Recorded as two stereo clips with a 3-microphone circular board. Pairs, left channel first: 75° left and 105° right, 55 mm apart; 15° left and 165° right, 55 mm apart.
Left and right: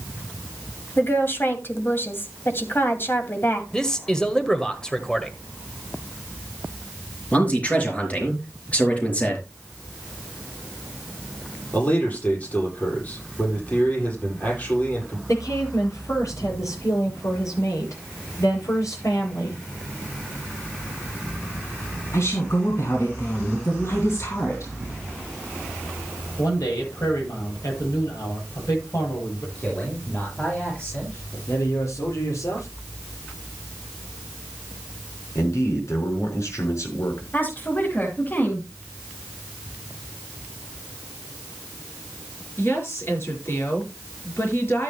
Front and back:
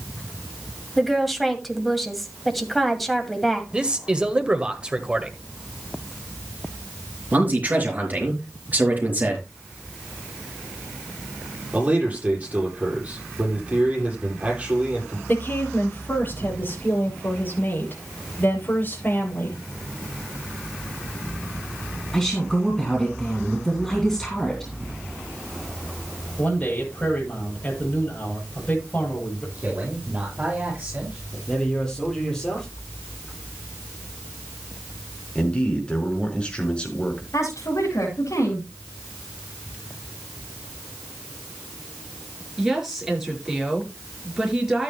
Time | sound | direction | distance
1.0 | a woman speaking | 105° left | 2.5 m
3.7 | a man speaking | 140° left | 1.5 m
7.3 | a man speaking | 135° left | 5 m
11.7 | a man speaking | 130° left | 8 m
15.3 | a woman speaking | 70° left | 7.5 m
22.1 | a woman speaking | 95° left | 3 m
26.4 | a man speaking | 75° left | 9 m
29.6 | a man speaking | 135° left | 6 m
31.5 | a man speaking | 95° left | 7.5 m
35.4 | a man speaking | 85° left | 5 m
37.3 | a woman speaking | 20° left | 5.5 m
42.6 | a woman speaking | 115° left | 5 m